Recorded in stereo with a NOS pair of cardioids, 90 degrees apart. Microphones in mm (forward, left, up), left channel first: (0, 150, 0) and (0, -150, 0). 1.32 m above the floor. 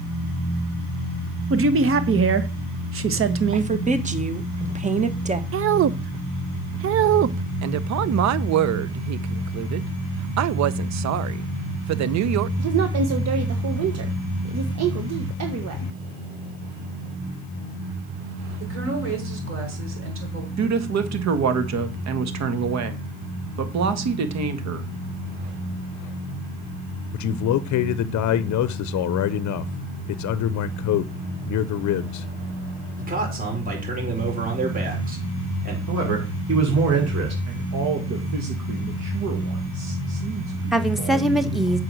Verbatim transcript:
"Would you be happy here?" she said to me. "I forbid you, in pain of death." "Help! Help!" And upon my word, he concluded, I wasn't sorry, for the New York... It has not been so dirty the whole winter. It is ankle deep everywhere. The Colonel raised his glasses and took a... Judith lifted her water jug and was turning away, but Blasi detained her. "But you've located the diagnosis all right enough. It's under my coat, near the ribs." He caught some by turning them over on their backs. And however, he was more interested, and all of the physically mature ones seemed to be... Having set him at ease,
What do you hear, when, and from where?
1.5 s a man speaking: 45° right, 1.4 m
3.5 s a woman speaking: 25° right, 1.3 m
5.5 s a woman speaking: 45° right, 0.6 m
7.6 s a woman speaking: 60° right, 0.7 m
12.6 s a woman speaking: 55° right, 1.3 m
18.6 s a woman speaking: 40° right, 4.5 m
20.6 s a woman speaking: 60° right, 1.6 m
27.1 s a man speaking: 65° left, 0.6 m
33.0 s a man speaking: 30° right, 4.5 m
35.9 s a man speaking: 55° right, 3 m
37.5 s a man speaking: 60° right, 2 m
40.7 s a woman speaking: straight ahead, 1.0 m